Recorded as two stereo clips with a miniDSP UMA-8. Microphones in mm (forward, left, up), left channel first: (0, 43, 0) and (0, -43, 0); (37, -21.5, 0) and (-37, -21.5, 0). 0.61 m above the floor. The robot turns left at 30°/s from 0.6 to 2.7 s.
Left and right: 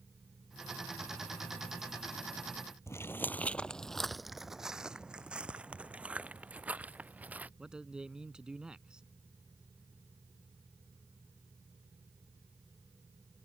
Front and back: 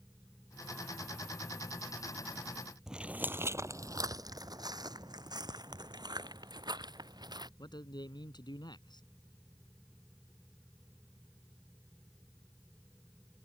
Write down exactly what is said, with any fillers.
What do they mean to do next?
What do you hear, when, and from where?
2.9 s footsteps: 105° left; by 7.5 s 160° right
7.6 s a man speaking: 10° right